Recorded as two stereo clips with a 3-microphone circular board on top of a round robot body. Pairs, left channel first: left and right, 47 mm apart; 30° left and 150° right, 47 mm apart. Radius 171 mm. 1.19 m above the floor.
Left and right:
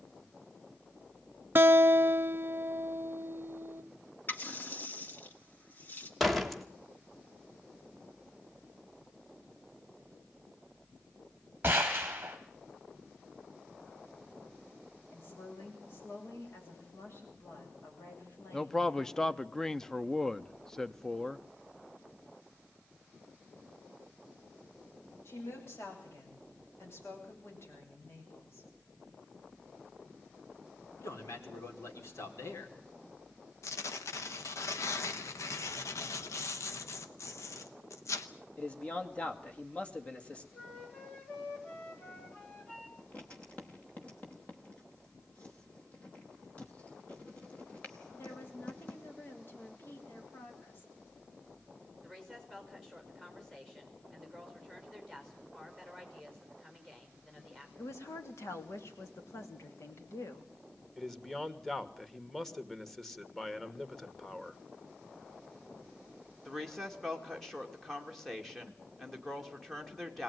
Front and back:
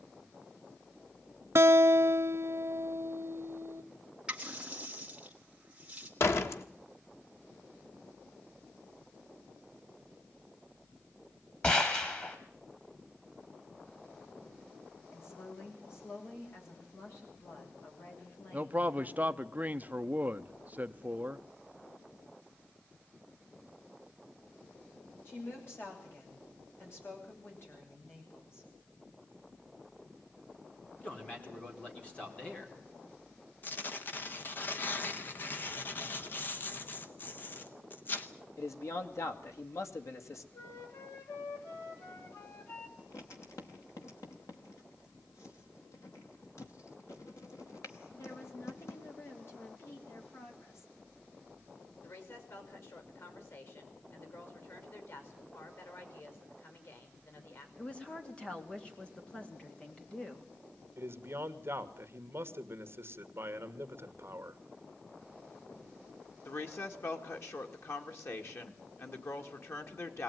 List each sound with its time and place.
1.6 s a guitar: 130° right, 0.8 m
4.3 s a running tap: 140° left, 1.8 m
6.2 s a door slam: straight ahead, 1.4 m
11.6 s a gunshot: 30° right, 1.4 m
15.1 s a woman speaking: 55° left, 7.5 m
18.5 s a man speaking: 170° left, 0.8 m
25.2 s a woman speaking: 65° left, 9 m
31.0 s a man speaking: 90° left, 4 m
33.6 s tearing paper: 80° left, 1.0 m
38.6 s a man speaking: 30° left, 2.5 m
40.5 s a flute: 20° left, 3 m
43.0 s writing: 25° left, 0.7 m
48.1 s a woman speaking: 50° left, 4 m
52.0 s a woman speaking: 10° left, 5.5 m
57.8 s a woman speaking: 95° left, 3 m
61.0 s a man speaking: 175° left, 1.8 m
66.5 s a woman speaking: 5° left, 2.5 m